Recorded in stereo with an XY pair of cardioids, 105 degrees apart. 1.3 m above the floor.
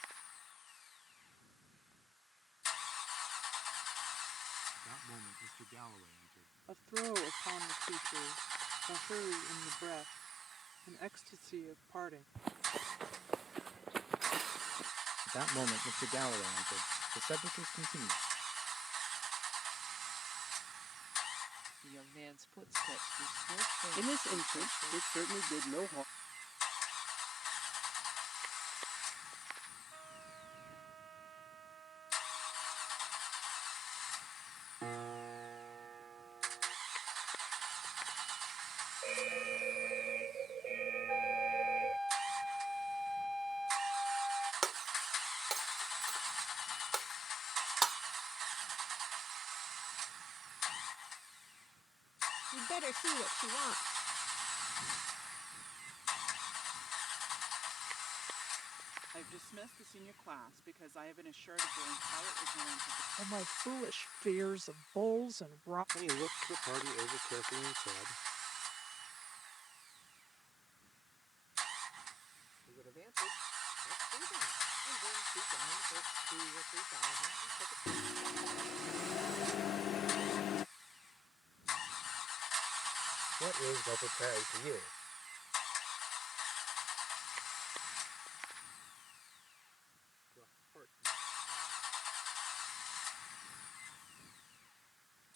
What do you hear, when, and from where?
4.8 s a man speaking: 65° right
6.7 s a woman speaking: 65° right
12.3 s running footsteps: 40° right
15.3 s a man speaking: 45° right
21.8 s a woman speaking: 30° right
23.9 s a man speaking: 25° right
29.9 s a trumpet: 60° right
34.8 s a piano: 50° right
39.0 s an alarm: 55° right
41.1 s a flute: straight ahead
44.6 s breaking glass: 35° right
52.5 s a woman speaking: 55° left
59.1 s a woman speaking: 45° right
63.2 s a woman speaking: 40° right
65.9 s a man speaking: 65° right
72.7 s a man speaking: 25° right
77.9 s a microwave: 70° left
83.4 s a man speaking: 60° right
90.3 s a man speaking: 20° right